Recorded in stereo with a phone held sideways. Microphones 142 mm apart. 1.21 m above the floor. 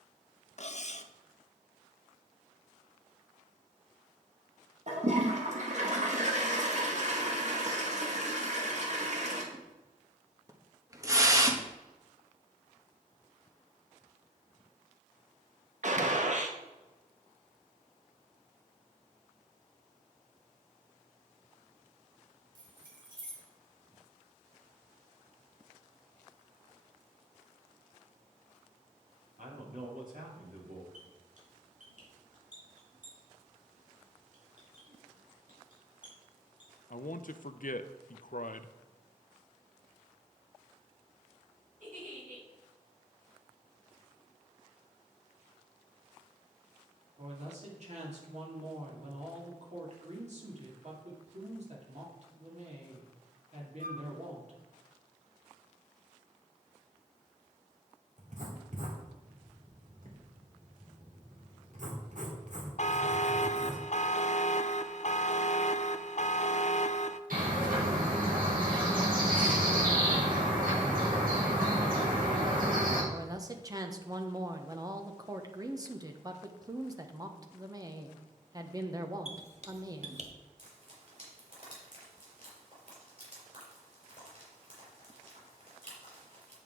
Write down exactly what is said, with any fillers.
I don't know what's happening to the board. I want to forget, he cried. Or thus it chanced one morn, when all the court green-suited, but with plumes that mocked the May, had been their wont. It chanced one morn, when all the court green-suited, but with plumes that mocked the May, had been their wont, a Mayan.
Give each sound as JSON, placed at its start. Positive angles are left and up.
{"t": 0.6, "sound": "cutlery clinking", "side_deg": 55, "distance_m": 0.6}
{"t": 4.9, "sound": "a toilet flushing", "side_deg": -55, "distance_m": 2.0}
{"t": 9.5, "sound": "a splash", "side_deg": -20, "distance_m": 1.3}
{"t": 15.8, "sound": "a gunshot", "side_deg": -60, "distance_m": 1.2}
{"t": 22.6, "sound": "keys jangling", "side_deg": -80, "distance_m": 4.0}
{"t": 29.4, "sound": "a man speaking", "side_deg": -75, "distance_m": 3.5}
{"t": 30.9, "sound": "a squeak", "side_deg": -65, "distance_m": 3.5}
{"t": 36.9, "sound": "a man speaking", "side_deg": 70, "distance_m": 0.6}
{"t": 41.8, "sound": "a giggle", "side_deg": -70, "distance_m": 5.5}
{"t": 47.2, "sound": "a man speaking", "side_deg": -55, "distance_m": 2.5}
{"t": 53.8, "sound": "a flute", "side_deg": -75, "distance_m": 0.7}
{"t": 58.2, "sound": "writing", "side_deg": -60, "distance_m": 2.5}
{"t": 62.8, "sound": "a buzzer", "side_deg": 55, "distance_m": 0.5}
{"t": 67.3, "sound": "a bird", "side_deg": -75, "distance_m": 4.5}
{"t": 73.1, "sound": "a man speaking", "side_deg": -25, "distance_m": 1.2}
{"t": 79.2, "sound": "a squeak", "side_deg": -55, "distance_m": 1.5}
{"t": 80.6, "sound": "frying", "side_deg": -45, "distance_m": 5.5}